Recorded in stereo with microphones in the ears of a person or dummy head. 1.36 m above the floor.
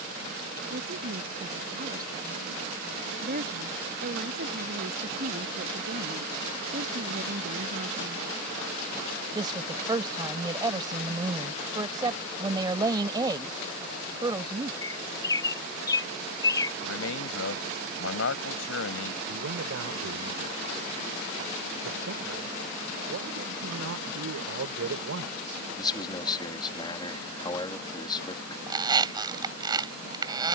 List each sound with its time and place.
0.7 s a woman speaking: 45° right (ahead or behind)
3.2 s a woman speaking: 50° right (ahead or behind)
9.3 s a woman speaking: 20° right (ahead or behind)
14.8 s a bird: 15° left (ahead or behind)
16.8 s a man speaking: 75° left (ahead or behind)
19.3 s a man speaking: 85° right
25.8 s a man speaking: 20° left (ahead or behind)
28.7 s a squeak: 20° right (ahead or behind)